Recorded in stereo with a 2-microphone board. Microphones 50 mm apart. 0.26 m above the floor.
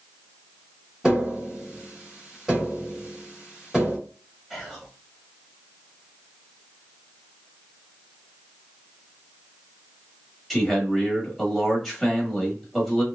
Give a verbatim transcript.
She had reared a large family of little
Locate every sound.
1.0 s tapping: 10° right (ahead or behind), 1.3 m
4.5 s whispering: 5° right (ahead or behind), 1.0 m
10.5 s a man speaking: 5° left (ahead or behind), 1.1 m